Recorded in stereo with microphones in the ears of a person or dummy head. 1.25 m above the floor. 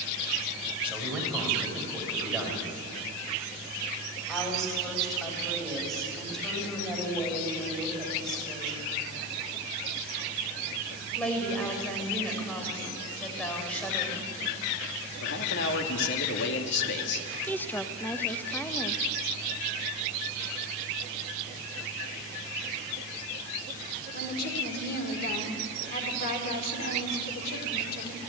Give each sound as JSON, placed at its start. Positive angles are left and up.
{"t": 0.8, "sound": "a man speaking", "side_deg": -5, "distance_m": 5.5}
{"t": 4.3, "sound": "a woman speaking", "side_deg": 0, "distance_m": 6.5}
{"t": 11.2, "sound": "a woman speaking", "side_deg": 5, "distance_m": 5.0}
{"t": 15.2, "sound": "a man speaking", "side_deg": 65, "distance_m": 2.5}
{"t": 17.5, "sound": "a woman speaking", "side_deg": 10, "distance_m": 1.0}
{"t": 24.1, "sound": "a woman speaking", "side_deg": 55, "distance_m": 3.5}